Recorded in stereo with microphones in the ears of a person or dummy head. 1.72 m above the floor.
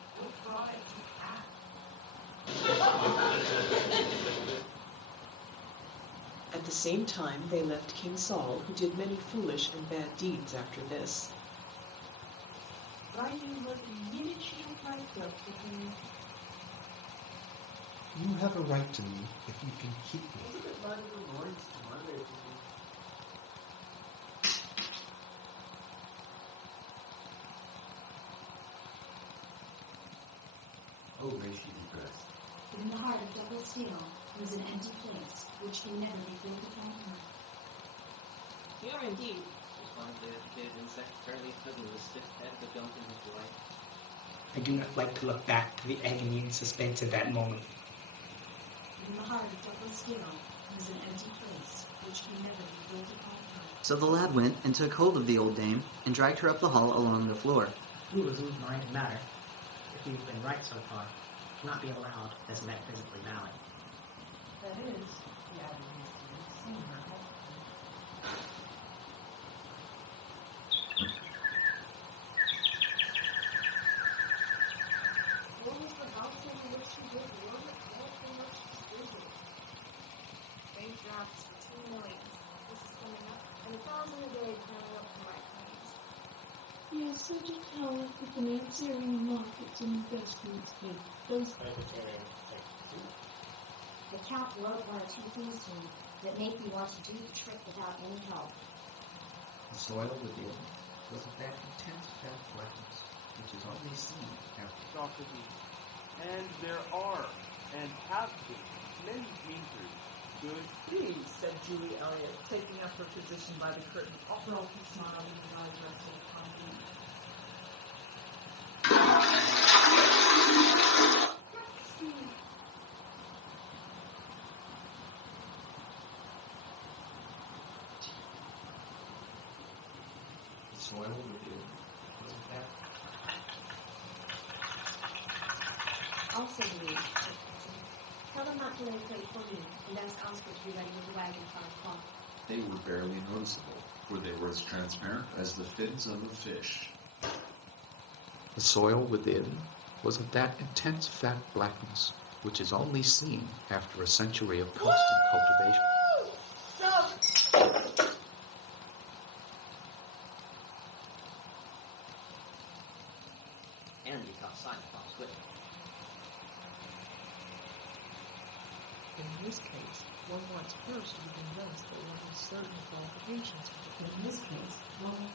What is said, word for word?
At the same time they left King Saul, who did many foolish and bad deeds after this. You have a right to me if you can keep me. Oh, gracious breast. But in the heart of Douglas Hill was an empty place which can never be filled upon earth. You are indeed. Responded did in such fairly sudden the stiff head of a dog in his life. I do not like to look back to the agony and suspense of that moment. In the heart of Douglas Hill was an empty place which can never be filled upon earth. So the lad went and took hold of the old dame and dragged her up the hall along the floor. Who was whose mind matter? If you've been right so far, cannot be allowed as metaphysically valid. That is, the added seen her What was the house in which she did work? What in which she did it? They dropped two million. This is coming up, and a thousand a day coming up to my claims. Yes, I do tell us the financiering markets and investments in those The Count wrote one or two things to me that made me want to do the trick without any help. The soil within was of that intense fat blackness which is only seen after Socrates. And there are, and have been, many painters, good. Please, said Julie Elliott, taking up her position by the curtain. Although he smiled in his eyes rested upon me. The soil within wasn't that. Also, Louis, tell them not to lay plate for me, and ask Oscar to be ready with the wagon at five o'clock. They were barely noticeable, for they were as transparent as the fins of a fish. The soil within was of that intense fat blackness which is only seen after a century of constant cultivation. And you caught sight of Tom's whip. In this case, one wants first to be convinced that one has certain qualifications. In this case, one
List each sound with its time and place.
0.1 s a woman speaking: 80° right, 5 m
2.5 s laughter: 25° left (ahead or behind), 0.9 m
6.5 s a woman speaking: 5° right (ahead or behind), 2 m
13.1 s a woman speaking: 30° left (ahead or behind), 4 m
18.1 s a man speaking: 55° left (ahead or behind), 1.1 m
20.4 s a man speaking: 20° right (ahead or behind), 3.5 m
24.4 s a dropped coin: 15° right (ahead or behind), 4 m
31.2 s a man speaking: 85° right, 4.5 m
32.7 s a woman speaking: 40° right (ahead or behind), 5 m
38.8 s a man speaking: 30° left (ahead or behind), 3 m
44.5 s a man speaking: 55° left (ahead or behind), 2 m
49.0 s a woman speaking: 70° right (ahead or behind), 3 m
53.8 s a man speaking: 75° right (ahead or behind), 0.5 m
58.1 s a man speaking: 10° right (ahead or behind), 3 m
64.6 s a woman speaking: 10° left (ahead or behind), 3 m
68.2 s a gunshot: 65° right (ahead or behind), 2.5 m
70.7 s a bird: 25° left (ahead or behind), 0.9 m
75.6 s a woman speaking: 60° right (ahead or behind), 6 m
80.8 s a woman speaking: 45° left (ahead or behind), 1.9 m
86.9 s a woman speaking: 40° right (ahead or behind), 1.9 m
91.6 s tearing paper: 40° right (ahead or behind), 4.5 m
94.1 s a woman speaking: 55° right (ahead or behind), 2.5 m
99.7 s a man speaking: 35° left (ahead or behind), 4.5 m
104.9 s a man speaking: 15° left (ahead or behind), 0.6 m
110.9 s a woman speaking: 85° right, 0.9 m
114.5 s a woman speaking: 65° right (ahead or behind), 1.4 m
118.8 s a toilet flushing: 60° left (ahead or behind), 0.8 m
121.4 s a child speaking: 10° left (ahead or behind), 3.5 m
128.0 s whispering: 35° right (ahead or behind), 1.4 m
130.7 s a man speaking: 35° left (ahead or behind), 4 m
132.8 s typing on a keyboard: 5° right (ahead or behind), 1.4 m
136.3 s a woman speaking: 45° right (ahead or behind), 2 m
142.5 s a man speaking: 85° right, 2.5 m
147.2 s a gunshot: 50° left (ahead or behind), 2 m
148.6 s a man speaking: 70° left (ahead or behind), 0.9 m
154.8 s a shout: 40° right (ahead or behind), 1.7 m
157.2 s breaking glass: 40° left (ahead or behind), 2 m
164.0 s a man speaking: 40° left (ahead or behind), 2.5 m
169.2 s a woman speaking: 60° right (ahead or behind), 0.9 m
174.0 s a woman speaking: 85° right, 5 m